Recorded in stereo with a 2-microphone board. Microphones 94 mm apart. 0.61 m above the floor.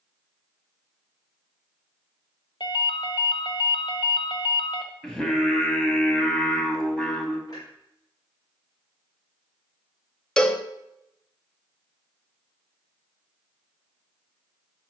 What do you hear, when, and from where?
2.6 s a ringtone: 60° left (ahead or behind), 1.3 m
5.0 s singing: 5° left (ahead or behind), 1.4 m
7.5 s a clunk: 45° left (ahead or behind), 4.5 m
10.4 s a cowbell: 10° left (ahead or behind), 0.8 m